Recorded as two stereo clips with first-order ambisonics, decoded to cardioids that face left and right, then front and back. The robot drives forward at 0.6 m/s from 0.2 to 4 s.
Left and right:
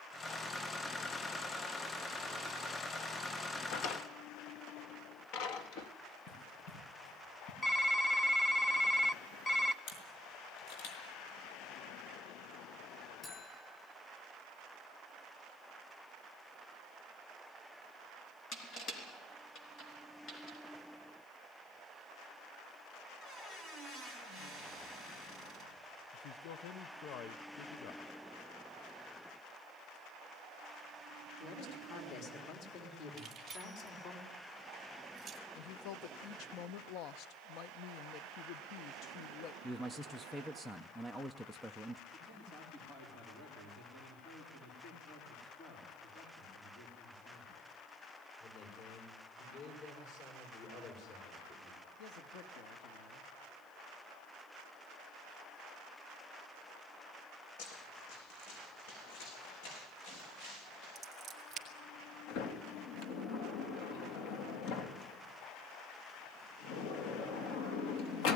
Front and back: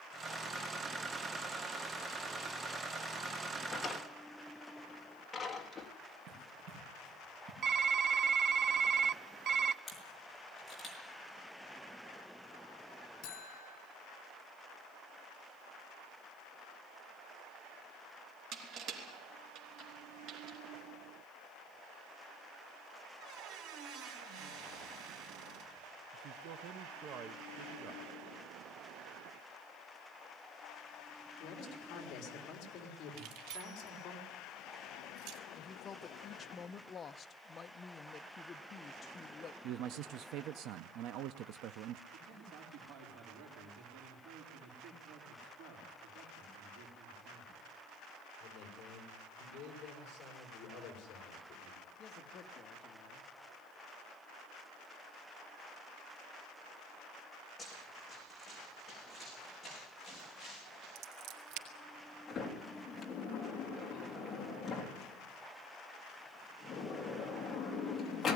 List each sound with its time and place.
3.7 s a drawer: 70° left, 1.6 m; by 5.9 s 75° left, 1.6 m
6.3 s running footsteps: 140° left, 5.5 m; by 7.5 s 130° left, 6 m
7.6 s typing on a keyboard: 160° left, 0.6 m
9.9 s a camera shutter: 80° left, 5 m
13.2 s a buzzer: 25° left, 4 m
18.5 s crushing: 145° left, 3 m
23.2 s a squeak: 155° left, 4.5 m
26.1 s a man speaking: 130° left, 0.8 m
31.4 s a man speaking: 50° left, 3.5 m
33.2 s keys jangling: 165° right, 1.5 m
35.5 s a woman speaking: 65° left, 0.7 m
39.6 s a man speaking: 175° left, 0.6 m
42.1 s a man speaking: 150° left, 5 m
48.4 s a man speaking: 55° left, 6.5 m
52.0 s a man speaking: 60° left, 1.9 m
57.6 s running footsteps: 85° left, 5 m; by 60.9 s 90° left, 9.5 m
61.0 s scissors: 170° right, 2.5 m
62.3 s a sliding door: 70° left, 3 m